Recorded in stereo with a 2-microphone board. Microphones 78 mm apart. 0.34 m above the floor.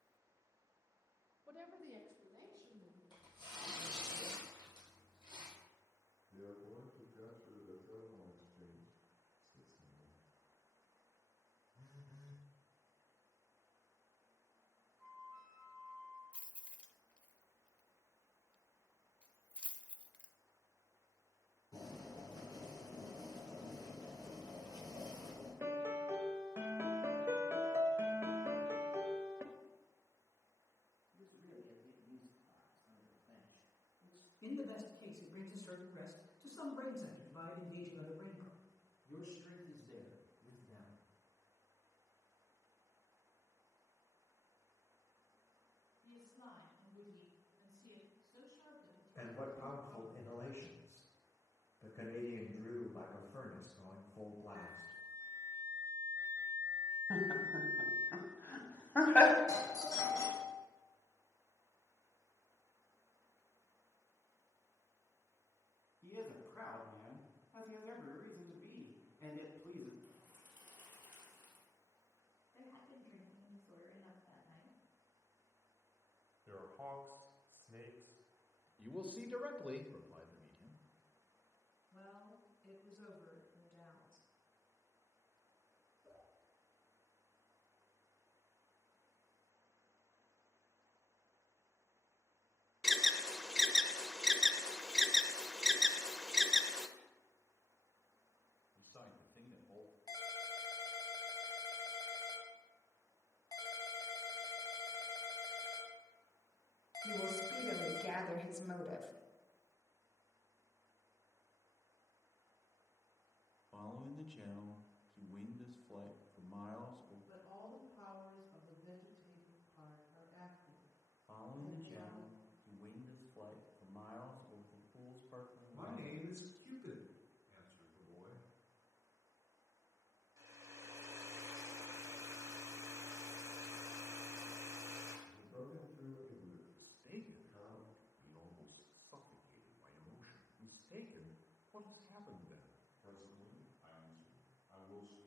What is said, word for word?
Whatever the explanation may be. They are going to capture the pheromone exchange, said someone. In the best case, it brings a certain rest to some brain center by engaging other brain power. Your strength is there with them. The sly and witty and see it so sharply. And what powerful inhalations. The Canadian drew like a furnace going full blast. He is a proud man, as he has every reason to be, and it pleases. There have been drinking and swearing enough that night. There are hawks, snakes. You will see directly, replied the medium. Well, it was over in the Downs. He will speedily gather his motive. Following the channel, he winged his flight for miles over. But all the powers of the vegetative part are active. Following the channel, he winged his flight for miles over the pool sparkling. My name is Cupid, answered the boy. He broke through a mistaken how he almost suffocated by emotion. Mistaken? What has happened then? Presently, I answered, I will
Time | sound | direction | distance
1.5 | a woman speaking | 15° right (ahead or behind) | 0.9 m
3.1 | tearing paper | 75° left (ahead or behind) | 4 m
6.3 | a man speaking | 40° right (ahead or behind) | 3 m
11.7 | a phone buzzing | 50° left (ahead or behind) | 4 m
15.0 | a flute | 10° right (ahead or behind) | 3 m
16.3 | keys jangling | 15° left (ahead or behind) | 0.5 m
21.7 | boiling | 60° left (ahead or behind) | 4.5 m
25.6 | a piano | 35° right (ahead or behind) | 0.7 m
31.1 | a man speaking | 20° right (ahead or behind) | 1.8 m
34.4 | a man speaking | 45° left (ahead or behind) | 2.5 m
39.0 | a man speaking | 50° left (ahead or behind) | 3.5 m
46.0 | a woman speaking | 60° left (ahead or behind) | 3.5 m
49.1 | a man speaking | 40° left (ahead or behind) | 1.2 m
54.5 | a flute | 40° right (ahead or behind) | 0.9 m
57.1 | laughter | 20° left (ahead or behind) | 1.7 m
59.5 | a doorbell | 50° left (ahead or behind) | 2 m
66.0 | a man speaking | 30° left (ahead or behind) | 2.5 m
70.0 | a bird | 25° right (ahead or behind) | 2.5 m
72.5 | a woman speaking | 35° left (ahead or behind) | 3.5 m
76.5 | a man speaking | 30° right (ahead or behind) | 1.3 m
78.8 | a man speaking | 15° right (ahead or behind) | 0.8 m
81.9 | a woman speaking | 25° left (ahead or behind) | 3.5 m
86.0 | a whoosh | 15° left (ahead or behind) | 3.5 m
92.8 | an alarm | 10° right (ahead or behind) | 0.5 m
98.8 | a man speaking | 25° left (ahead or behind) | 1.2 m
100.1 | a ringtone | 55° left (ahead or behind) | 1.3 m
107.0 | a woman speaking | 5° left (ahead or behind) | 1.6 m
113.7 | a man speaking | 5° right (ahead or behind) | 0.9 m
117.3 | a woman speaking | 45° left (ahead or behind) | 4 m
121.3 | a man speaking | 30° left (ahead or behind) | 1.2 m
125.7 | a man speaking | 35° right (ahead or behind) | 3 m
130.4 | a hair dryer | 40° right (ahead or behind) | 1.4 m
135.3 | a man speaking | 30° left (ahead or behind) | 2 m
136.8 | a man speaking | 30° right (ahead or behind) | 0.9 m
143.0 | a man speaking | 45° left (ahead or behind) | 2.0 m